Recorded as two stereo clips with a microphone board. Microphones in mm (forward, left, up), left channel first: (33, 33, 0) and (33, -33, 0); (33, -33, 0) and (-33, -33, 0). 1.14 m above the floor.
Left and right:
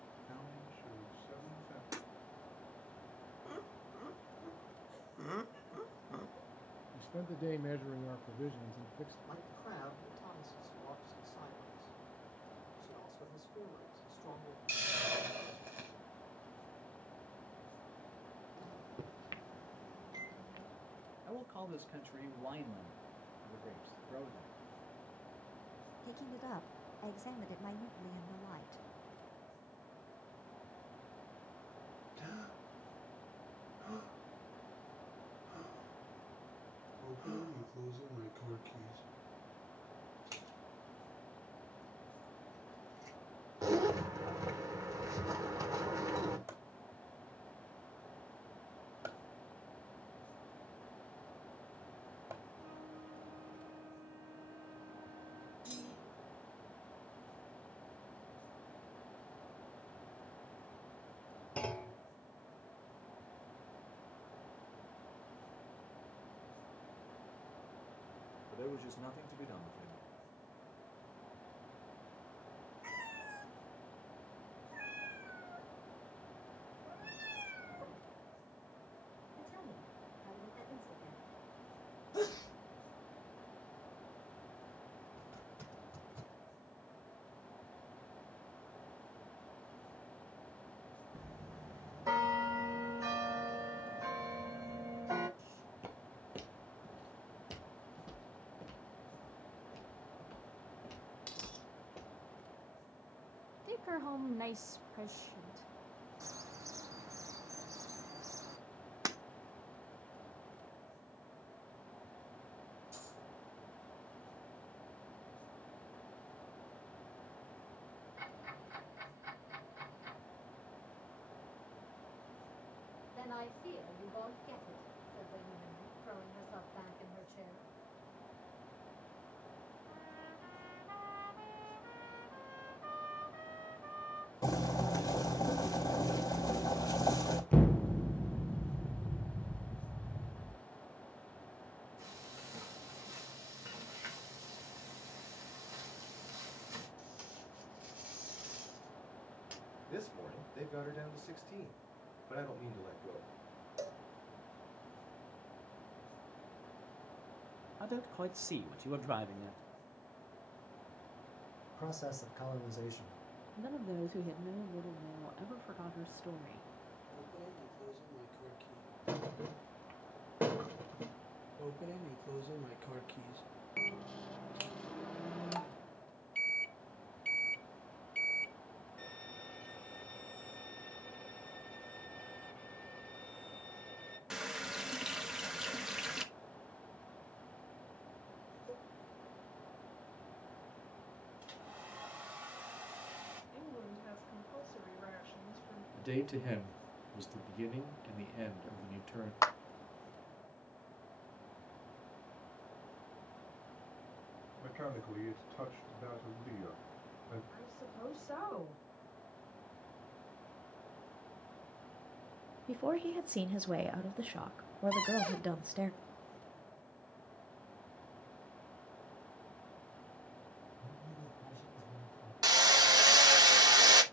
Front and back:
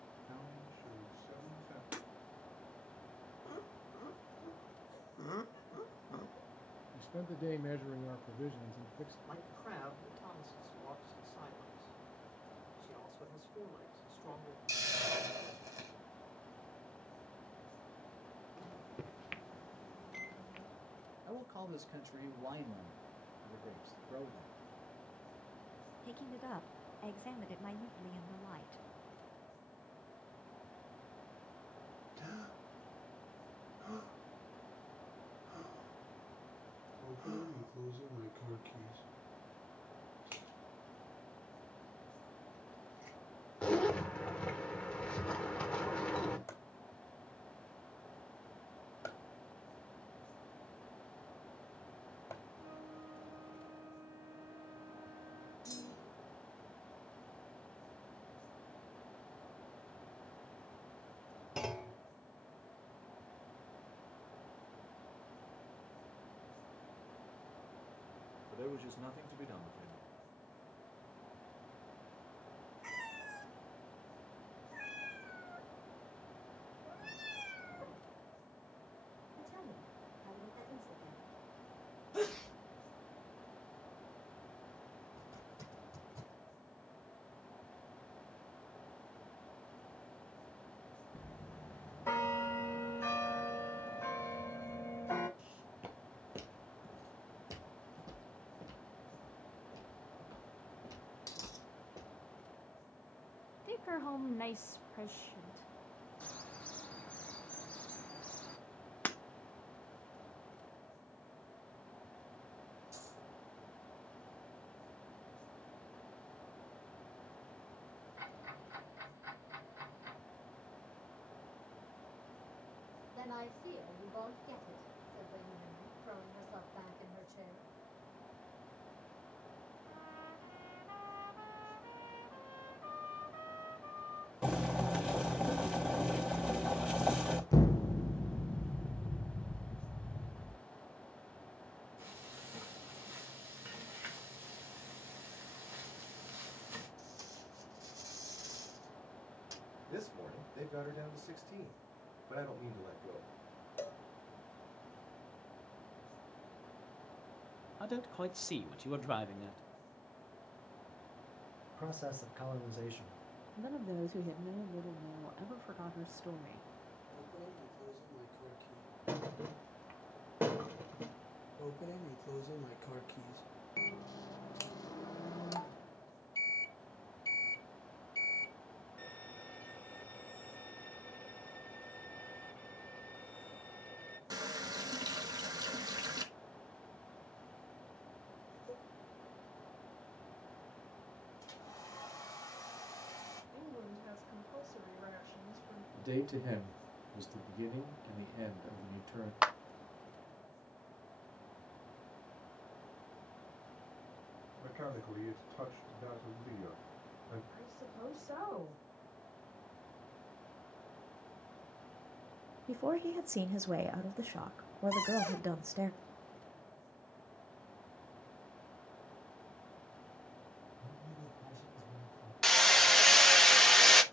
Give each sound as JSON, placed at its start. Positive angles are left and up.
{"t": 0.3, "sound": "a man speaking", "azimuth_deg": 165, "distance_m": 2.5}
{"t": 1.9, "sound": "breaking glass", "azimuth_deg": -115, "distance_m": 3.0}
{"t": 3.5, "sound": "laughter", "azimuth_deg": 5, "distance_m": 0.9}
{"t": 6.9, "sound": "a man speaking", "azimuth_deg": 45, "distance_m": 0.6}
{"t": 9.3, "sound": "a man speaking", "azimuth_deg": 95, "distance_m": 3.0}
{"t": 14.7, "sound": "a hiss", "azimuth_deg": -150, "distance_m": 3.0}
{"t": 18.6, "sound": "a microwave", "azimuth_deg": -95, "distance_m": 0.7}
{"t": 21.2, "sound": "a man speaking", "azimuth_deg": -150, "distance_m": 1.0}
{"t": 26.0, "sound": "a woman speaking", "azimuth_deg": 65, "distance_m": 0.6}
{"t": 32.2, "sound": "a gasp", "azimuth_deg": -150, "distance_m": 4.5}
{"t": 37.0, "sound": "keys jangling", "azimuth_deg": -120, "distance_m": 3.5}
{"t": 43.6, "sound": "a zipper", "azimuth_deg": -70, "distance_m": 1.3}
{"t": 46.5, "sound": "chopping", "azimuth_deg": -50, "distance_m": 3.0}
{"t": 52.6, "sound": "a flute", "azimuth_deg": -120, "distance_m": 4.5}
{"t": 55.6, "sound": "a clunk", "azimuth_deg": -25, "distance_m": 1.3}
{"t": 61.6, "sound": "a clunk", "azimuth_deg": 110, "distance_m": 0.7}
{"t": 68.5, "sound": "a man speaking", "azimuth_deg": 125, "distance_m": 1.6}
{"t": 72.8, "sound": "a cat meowing", "azimuth_deg": -105, "distance_m": 1.3}
{"t": 79.3, "sound": "a woman speaking", "azimuth_deg": 155, "distance_m": 3.5}
{"t": 82.1, "sound": "a sneeze", "azimuth_deg": 80, "distance_m": 0.6}
{"t": 85.2, "sound": "a zipper", "azimuth_deg": -145, "distance_m": 5.5}
{"t": 91.2, "sound": "a bell", "azimuth_deg": -55, "distance_m": 1.1}
{"t": 95.4, "sound": "footsteps", "azimuth_deg": -110, "distance_m": 1.6}
{"t": 101.3, "sound": "a dropped coin", "azimuth_deg": 20, "distance_m": 1.3}
{"t": 103.7, "sound": "a woman speaking", "azimuth_deg": -50, "distance_m": 0.8}
{"t": 106.2, "sound": "a bird", "azimuth_deg": -65, "distance_m": 0.8}
{"t": 109.0, "sound": "breaking glass", "azimuth_deg": -65, "distance_m": 0.8}
{"t": 112.9, "sound": "a dropped coin", "azimuth_deg": -140, "distance_m": 6.0}
{"t": 118.2, "sound": "ticking", "azimuth_deg": -135, "distance_m": 5.5}
{"t": 123.1, "sound": "a woman speaking", "azimuth_deg": 160, "distance_m": 4.5}
{"t": 129.9, "sound": "a trumpet", "azimuth_deg": -130, "distance_m": 4.5}
{"t": 134.4, "sound": "boiling", "azimuth_deg": 105, "distance_m": 2.5}
{"t": 137.5, "sound": "an explosion", "azimuth_deg": 20, "distance_m": 0.6}
{"t": 142.0, "sound": "frying", "azimuth_deg": -125, "distance_m": 2.0}
{"t": 147.0, "sound": "tape being pulled", "azimuth_deg": -160, "distance_m": 3.5}
{"t": 149.9, "sound": "a man speaking", "azimuth_deg": 160, "distance_m": 3.5}
{"t": 153.8, "sound": "a cowbell", "azimuth_deg": -55, "distance_m": 0.5}
{"t": 157.8, "sound": "a man speaking", "azimuth_deg": -80, "distance_m": 0.8}
{"t": 161.8, "sound": "a man speaking", "azimuth_deg": 120, "distance_m": 2.0}
{"t": 163.6, "sound": "a woman speaking", "azimuth_deg": -140, "distance_m": 0.9}
{"t": 167.1, "sound": "keys jangling", "azimuth_deg": 170, "distance_m": 6.0}
{"t": 169.1, "sound": "a thud", "azimuth_deg": -135, "distance_m": 1.1}
{"t": 171.6, "sound": "keys jangling", "azimuth_deg": -30, "distance_m": 0.6}
{"t": 173.8, "sound": "a microwave", "azimuth_deg": 15, "distance_m": 0.6}
{"t": 179.0, "sound": "a violin", "azimuth_deg": 40, "distance_m": 1.0}
{"t": 184.3, "sound": "a running tap", "azimuth_deg": -170, "distance_m": 0.9}
{"t": 188.7, "sound": "a cowbell", "azimuth_deg": 5, "distance_m": 0.6}
{"t": 191.4, "sound": "a hair dryer", "azimuth_deg": -30, "distance_m": 1.9}
{"t": 193.5, "sound": "a woman speaking", "azimuth_deg": 160, "distance_m": 2.5}
{"t": 195.9, "sound": "a man speaking", "azimuth_deg": -175, "distance_m": 1.7}
{"t": 199.4, "sound": "a clap", "azimuth_deg": 110, "distance_m": 0.6}
{"t": 204.6, "sound": "a man speaking", "azimuth_deg": -150, "distance_m": 4.5}
{"t": 207.5, "sound": "a woman speaking", "azimuth_deg": 175, "distance_m": 5.0}
{"t": 212.7, "sound": "a woman speaking", "azimuth_deg": -155, "distance_m": 0.7}
{"t": 214.9, "sound": "a cupboard door", "azimuth_deg": 30, "distance_m": 0.6}
{"t": 220.8, "sound": "a man speaking", "azimuth_deg": 150, "distance_m": 4.0}
{"t": 222.4, "sound": "hammering", "azimuth_deg": -85, "distance_m": 1.0}